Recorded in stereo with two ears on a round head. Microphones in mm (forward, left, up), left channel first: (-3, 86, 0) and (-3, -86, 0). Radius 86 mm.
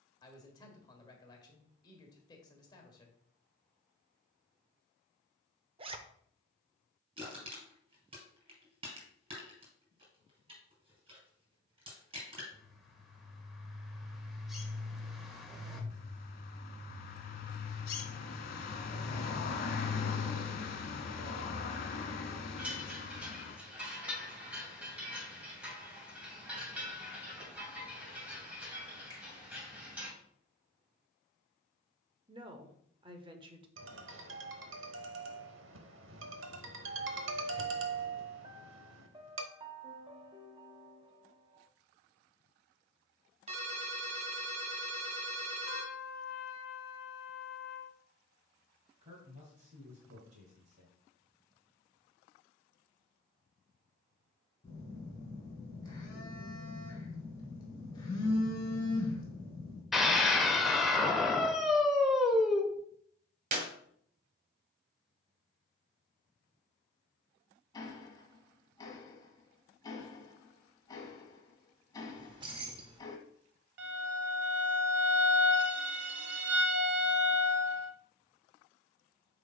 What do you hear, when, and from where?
0.2 s a man speaking: 25° left (ahead or behind), 1.7 m
5.8 s a zipper: 30° right (ahead or behind), 0.6 m
7.2 s crushing: 30° right (ahead or behind), 4 m
12.5 s a bird: centre (ahead or behind), 1.8 m
15.9 s a bird: 50° left (ahead or behind), 1.0 m
22.6 s a chime: 10° right (ahead or behind), 3 m
29.1 s a finger snap: 20° right (ahead or behind), 3 m
32.3 s a woman speaking: 25° right (ahead or behind), 0.8 m
33.8 s a ringtone: 70° right (ahead or behind), 0.8 m
38.4 s a piano: 25° right (ahead or behind), 0.7 m
43.5 s a ringtone: 35° right (ahead or behind), 1.3 m
45.7 s a trumpet: 75° left (ahead or behind), 0.9 m
49.0 s a man speaking: 40° right (ahead or behind), 2.0 m
54.6 s a phone buzzing: 25° left (ahead or behind), 3 m
59.9 s a scream: centre (ahead or behind), 1.2 m
63.5 s a clap: 50° right (ahead or behind), 1.5 m
67.7 s ticking: 20° left (ahead or behind), 1.4 m
72.2 s keys jangling: 25° right (ahead or behind), 0.8 m
73.8 s a violin: 60° right (ahead or behind), 0.6 m